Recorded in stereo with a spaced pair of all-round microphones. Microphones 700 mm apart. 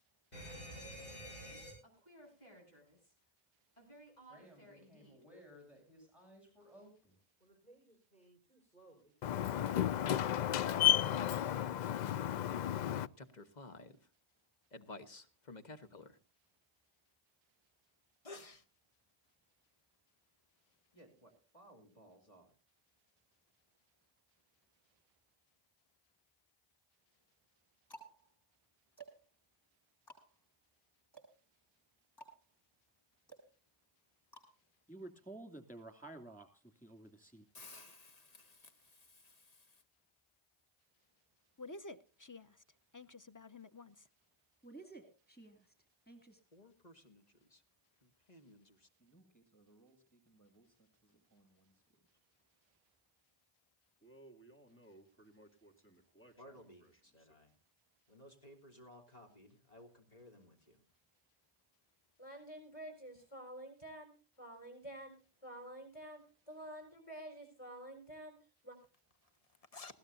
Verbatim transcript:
A queer affair, Jervis. A very odd Graham affair indeed. Graham became aware that his eyes were open. When the pages came too slowly. Chapter five. Advice from a Caterpillar. Yet what foul balls are. You were told that there were high rocks looking over the sea. What is it? She asked, anxious about him at once. What is it? She asked, anxious. Four personages, companions or... In no case are the roles taken by both sexes upon one stage. Well, we all know pretty much what's in the collection. Bartleby, said I. When those papers are all copied, I will compare them with you. London Bridge is falling down, falling down, falling down. The London Bridge is falling down.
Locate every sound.
0.3 s a fire alarm: 80° left, 10 m
1.8 s a woman speaking: 90° left, 9.5 m
4.3 s a woman speaking: centre (ahead or behind), 10 m
7.4 s a man speaking: 10° left (ahead or behind), 4.5 m
9.2 s a door slam: 85° left, 0.6 m
13.2 s a man speaking: 90° left, 1.4 m
18.2 s a sneeze: 55° left (ahead or behind), 1.1 m
20.9 s a man speaking: 50° left (ahead or behind), 3 m
27.9 s ticking: 25° left (ahead or behind), 7 m
34.9 s a man speaking: 10° left (ahead or behind), 2.5 m
37.5 s a hiss: 65° left (ahead or behind), 1.3 m
41.6 s a woman speaking: 30° left (ahead or behind), 0.8 m
44.6 s a woman speaking: 15° left (ahead or behind), 2.5 m
46.5 s a man speaking: 70° left (ahead or behind), 1.8 m
49.0 s a man speaking: 25° left (ahead or behind), 6.5 m
54.0 s a man speaking: 15° left (ahead or behind), 2.5 m
56.4 s a man speaking: 70° left (ahead or behind), 3.5 m
62.2 s singing: 50° left (ahead or behind), 5 m
68.8 s a zipper: 60° left (ahead or behind), 1.1 m